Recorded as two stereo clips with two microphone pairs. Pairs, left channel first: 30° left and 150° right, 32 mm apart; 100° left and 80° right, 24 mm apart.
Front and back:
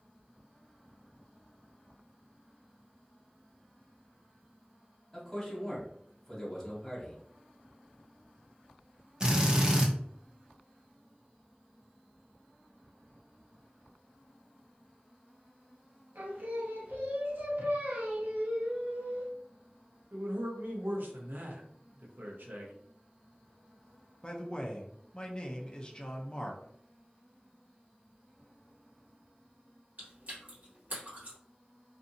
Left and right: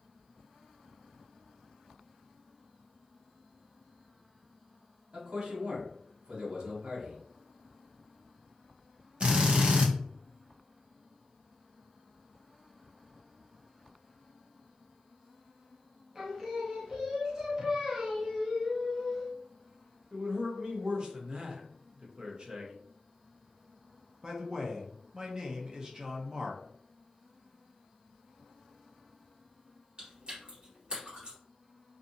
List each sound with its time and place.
5.1 s a man speaking: 45° right, 1.5 m
9.2 s a drill: 85° right, 0.6 m
16.1 s singing: 150° right, 0.7 m
20.1 s a man speaking: 135° right, 0.6 m
24.2 s a man speaking: 25° right, 0.5 m
30.0 s chewing: 125° right, 1.4 m